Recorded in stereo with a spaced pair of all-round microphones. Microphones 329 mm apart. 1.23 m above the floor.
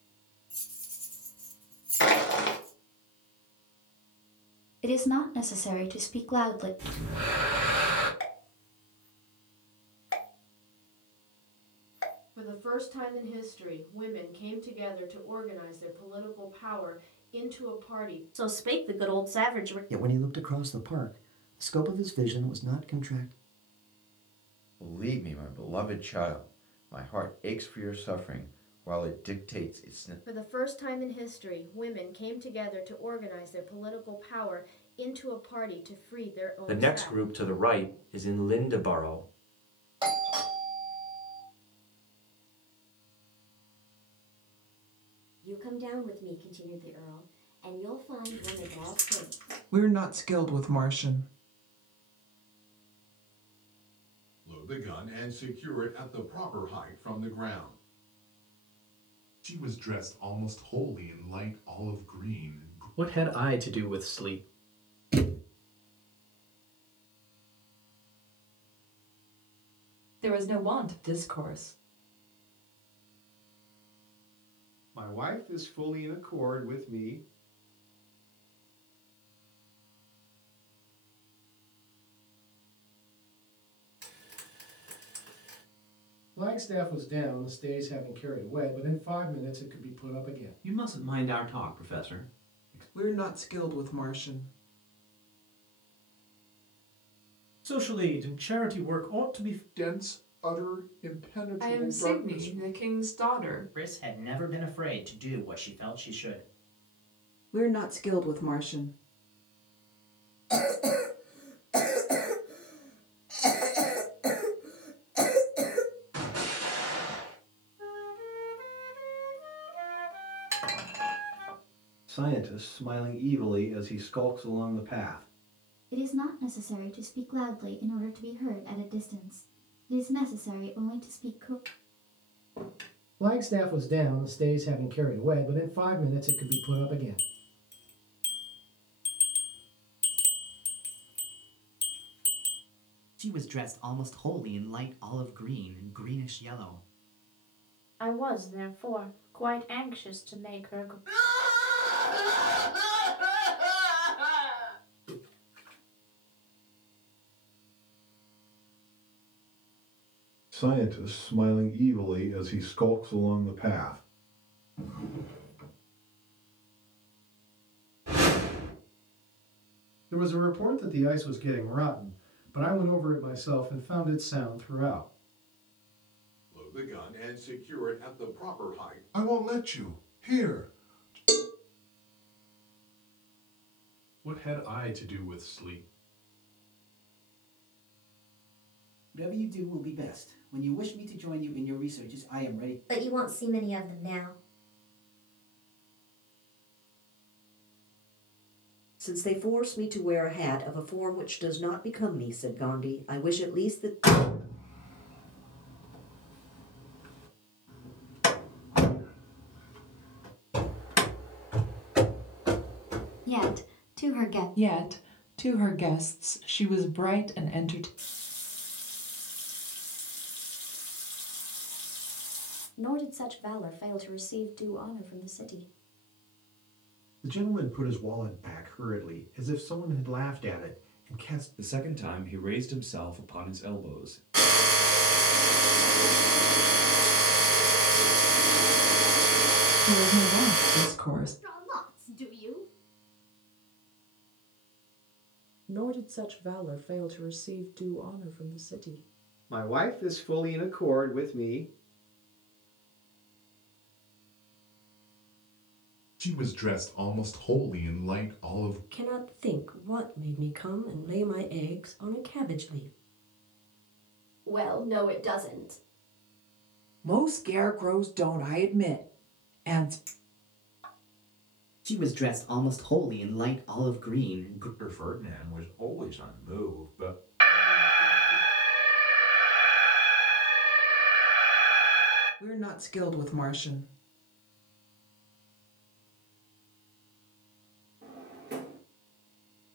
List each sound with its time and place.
0.5 s keys jangling: 35° left (ahead or behind), 1.1 m; by 2.8 s 45° right (ahead or behind), 1.2 m
2.0 s crushing: 35° left (ahead or behind), 0.6 m
4.8 s a woman speaking: 20° left (ahead or behind), 0.7 m
6.8 s breathing: 60° right (ahead or behind), 1.2 m
8.2 s a pop: 40° left (ahead or behind), 0.5 m
12.4 s a woman speaking: 60° right (ahead or behind), 1.4 m
18.4 s a woman speaking: 65° right (ahead or behind), 0.6 m
19.9 s a man speaking: 80° right, 0.6 m
24.8 s a man speaking: 5° left (ahead or behind), 0.5 m
30.3 s a woman speaking: 35° left (ahead or behind), 0.5 m
36.7 s a man speaking: 45° left (ahead or behind), 0.6 m
40.0 s a doorbell: 15° right (ahead or behind), 0.8 m
45.4 s a woman speaking: 65° right (ahead or behind), 1.4 m
48.2 s crushing: 60° right (ahead or behind), 1.3 m
49.7 s a woman speaking: 65° right (ahead or behind), 0.5 m
54.5 s a man speaking: 40° right (ahead or behind), 1.6 m
59.4 s a man speaking: 55° right (ahead or behind), 1.2 m
63.0 s a man speaking: 45° right (ahead or behind), 0.7 m
65.1 s a thud: 30° right (ahead or behind), 0.5 m
70.2 s a woman speaking: 90° right, 1.0 m
75.0 s a man speaking: 80° right, 0.8 m
84.0 s frying: 35° right (ahead or behind), 1.7 m
86.4 s a man speaking: 40° right (ahead or behind), 1.7 m
90.6 s a man speaking: 70° right (ahead or behind), 1.3 m
93.0 s a woman speaking: 55° left (ahead or behind), 0.7 m
97.7 s a man speaking: 40° right (ahead or behind), 0.9 m
99.8 s a woman speaking: 30° left (ahead or behind), 1.0 m
101.6 s a woman speaking: 70° right (ahead or behind), 1.0 m
103.8 s a man speaking: 80° right, 1.2 m
107.5 s a woman speaking: 40° left (ahead or behind), 1.0 m
110.5 s a cough: 5° left (ahead or behind), 0.9 m
116.1 s an explosion: 45° right (ahead or behind), 0.9 m
117.8 s a flute: 50° right (ahead or behind), 0.9 m
120.5 s dishes clattering: 10° right (ahead or behind), 0.6 m
122.1 s a man speaking: 30° right (ahead or behind), 1.1 m
125.9 s a woman speaking: 45° right (ahead or behind), 0.9 m
131.7 s tapping: 35° right (ahead or behind), 1.4 m
133.2 s a man speaking: 45° right (ahead or behind), 0.6 m
136.3 s a bell: 35° left (ahead or behind), 0.5 m
143.2 s a man speaking: 70° right (ahead or behind), 0.6 m
148.0 s a woman speaking: 5° left (ahead or behind), 1.1 m
151.1 s crying: 50° right (ahead or behind), 1.6 m
155.1 s a splash: 45° right (ahead or behind), 1.7 m
160.5 s a man speaking: 30° right (ahead or behind), 0.9 m
164.8 s a drawer: 30° left (ahead or behind), 1.1 m
168.1 s a whoosh: 50° right (ahead or behind), 1.2 m
170.1 s a man speaking: 55° right (ahead or behind), 1.4 m
176.5 s a man speaking: 15° left (ahead or behind), 1.2 m
179.1 s a man speaking: 75° right (ahead or behind), 1.2 m
181.3 s a cowbell: 25° right (ahead or behind), 0.7 m
184.2 s a man speaking: 60° right (ahead or behind), 1.1 m
189.1 s a man speaking: 65° right (ahead or behind), 1.4 m
192.9 s a woman speaking: 20° left (ahead or behind), 1.4 m
199.0 s a woman speaking: 25° left (ahead or behind), 0.8 m
204.0 s a door slam: 50° left (ahead or behind), 0.9 m
210.5 s running footsteps: 20° left (ahead or behind), 1.7 m; by 213.6 s 35° right (ahead or behind), 1.5 m
213.3 s a woman speaking: 65° left (ahead or behind), 0.6 m
214.6 s a woman speaking: 20° left (ahead or behind), 0.6 m
218.0 s a running tap: 60° left (ahead or behind), 0.7 m
222.8 s a woman speaking: 75° left (ahead or behind), 0.6 m
227.2 s a man speaking: 20° right (ahead or behind), 1.0 m
231.6 s a man speaking: 25° right (ahead or behind), 0.6 m
234.3 s a drill: 75° right (ahead or behind), 1.2 m
239.9 s a woman speaking: 45° right (ahead or behind), 1.7 m
241.4 s a woman speaking: 50° left (ahead or behind), 0.9 m
245.7 s a woman speaking: 40° right (ahead or behind), 0.6 m
249.5 s a man speaking: 40° left (ahead or behind), 1.0 m
256.2 s a man speaking: 55° left (ahead or behind), 0.7 m
258.9 s a woman speaking: 65° right (ahead or behind), 0.6 m
264.5 s a woman speaking: 85° right, 1.0 m
267.0 s a woman speaking: 25° right (ahead or behind), 0.8 m
270.1 s a clink: 15° left (ahead or behind), 0.9 m
271.9 s a man speaking: 30° left (ahead or behind), 1.0 m
274.8 s a man speaking: 60° right (ahead or behind), 1.4 m
277.4 s an alarm: 20° right (ahead or behind), 1.3 m
282.4 s a woman speaking: 40° left (ahead or behind), 0.7 m
288.0 s a drawer: 30° right (ahead or behind), 0.7 m